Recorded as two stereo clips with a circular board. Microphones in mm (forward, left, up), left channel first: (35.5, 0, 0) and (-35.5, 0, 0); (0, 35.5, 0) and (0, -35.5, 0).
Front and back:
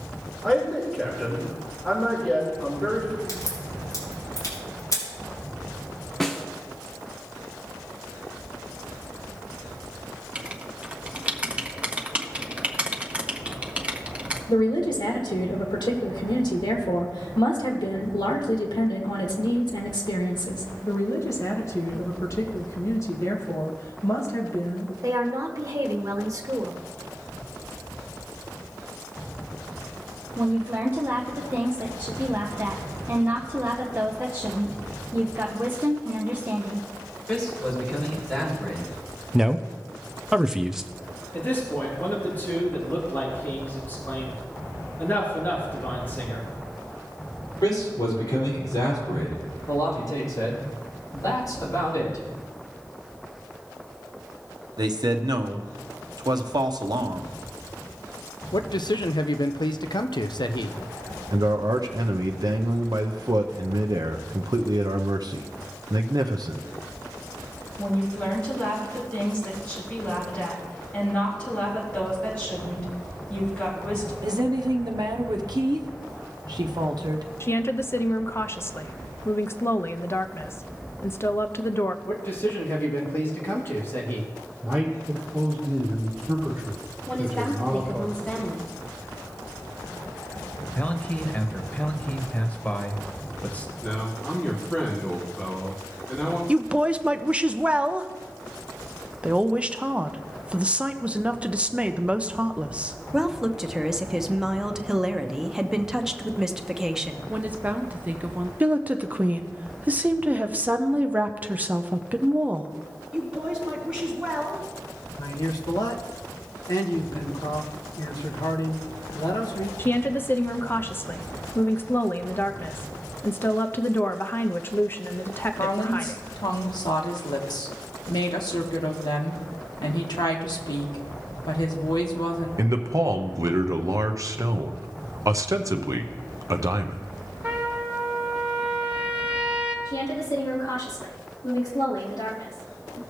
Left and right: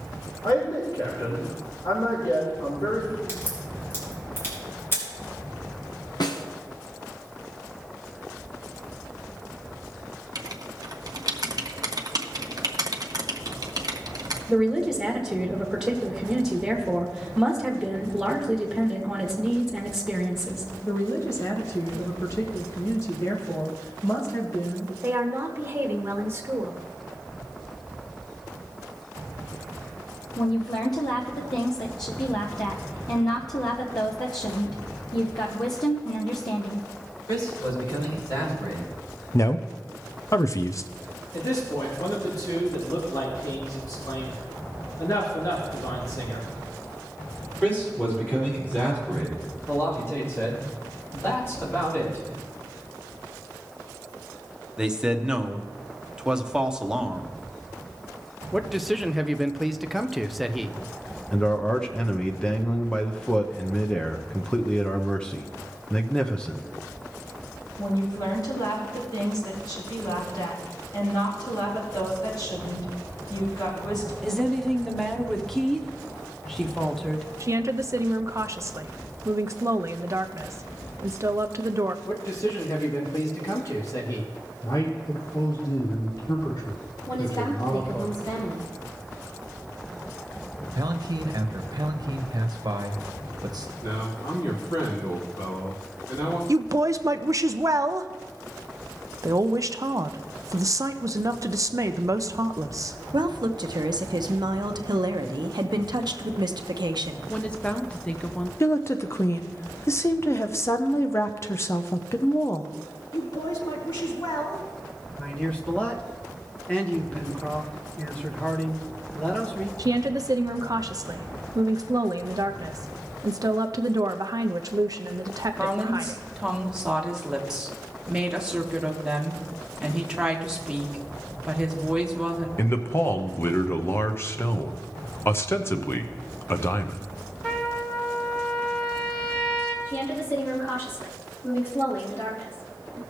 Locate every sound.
0.4 s a man speaking: 85° left, 5 m
3.3 s a crack: 35° left, 4 m
6.2 s a snare drum: 85° left, 0.9 m
10.3 s writing: 110° right, 0.8 m
14.5 s a woman speaking: 5° right, 2.0 m
20.8 s a woman speaking: 45° left, 1.9 m
25.0 s a woman speaking: 140° right, 1.2 m
30.4 s a woman speaking: 115° left, 1.0 m
37.3 s a man speaking: 75° left, 5 m
39.3 s a man speaking: 100° left, 0.5 m
41.3 s a man speaking: 65° left, 3 m
47.6 s a man speaking: 25° left, 5 m
49.7 s a man speaking: 35° left, 4.5 m
54.8 s a man speaking: 170° right, 1.0 m
58.5 s a man speaking: straight ahead, 0.6 m
61.3 s a man speaking: 165° left, 0.6 m
67.8 s a woman speaking: 75° left, 4.5 m
74.2 s a woman speaking: 175° left, 1.1 m
77.4 s a woman speaking: 50° right, 0.6 m
82.0 s a man speaking: 55° left, 2.5 m
84.6 s a man speaking: 105° left, 4 m
87.1 s a woman speaking: 70° left, 1.7 m
90.8 s a man speaking: 70° right, 1.1 m
93.8 s a man speaking: 70° left, 2.5 m
96.5 s a woman speaking: 110° right, 0.6 m
103.1 s a woman speaking: 100° right, 0.8 m
107.3 s a woman speaking: 145° left, 0.5 m
108.6 s a woman speaking: 120° left, 0.7 m
113.1 s a woman speaking: 105° left, 4 m
115.2 s a man speaking: 20° left, 1.5 m
119.8 s a woman speaking: 60° right, 0.6 m
125.6 s a woman speaking: 10° right, 1.5 m
132.6 s a man speaking: 145° left, 0.8 m
137.4 s a trumpet: 140° left, 1.5 m
139.8 s a woman speaking: 35° left, 3.5 m